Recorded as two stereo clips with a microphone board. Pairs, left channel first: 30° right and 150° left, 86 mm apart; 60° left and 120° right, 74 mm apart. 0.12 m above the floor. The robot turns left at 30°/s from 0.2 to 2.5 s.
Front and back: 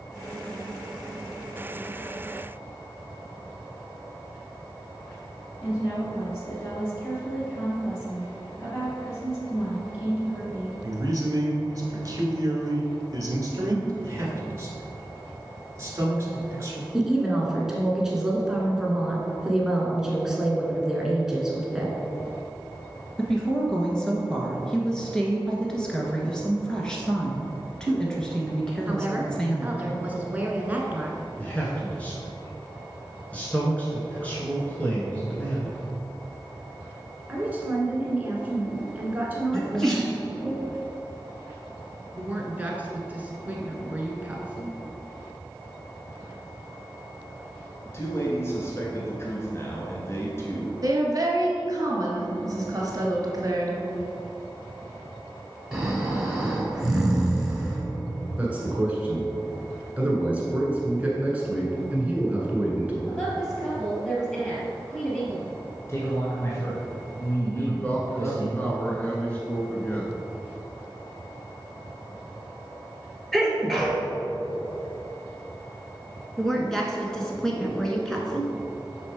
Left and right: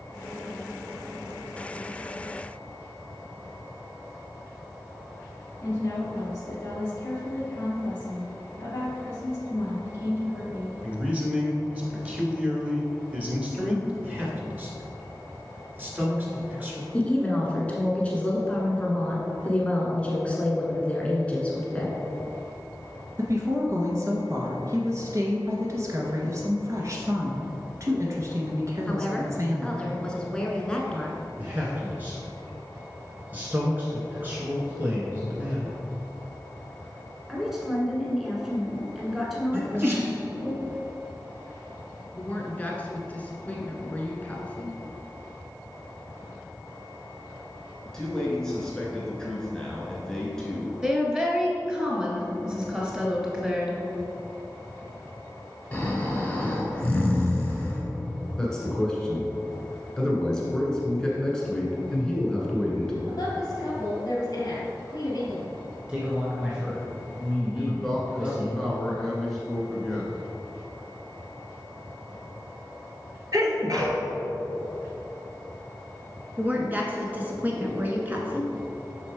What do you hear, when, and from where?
5.6 s a woman speaking: 10° left, 2 m
10.8 s a man speaking: 175° left, 1.5 m
14.0 s a man speaking: 175° right, 1.5 m
16.9 s a woman speaking: 80° left, 1.2 m
23.2 s a woman speaking: 110° right, 1.3 m
28.9 s a woman speaking: 120° left, 1.1 m
31.4 s a man speaking: 85° right, 1.2 m
37.3 s a woman speaking: 165° left, 1.4 m
39.5 s a sneeze: 110° right, 2.0 m
42.2 s a woman speaking: 100° left, 1.2 m
47.9 s a man speaking: 15° right, 1.2 m
50.8 s a woman speaking: 165° left, 1.7 m
55.7 s snoring: 80° left, 1.4 m
58.4 s a man speaking: 120° left, 1.5 m
63.1 s a woman speaking: 40° left, 2 m
65.9 s a man speaking: 50° right, 1.4 m
67.6 s a man speaking: 10° right, 1.0 m
73.3 s a sneeze: 120° right, 2 m
76.4 s a woman speaking: 105° right, 1.2 m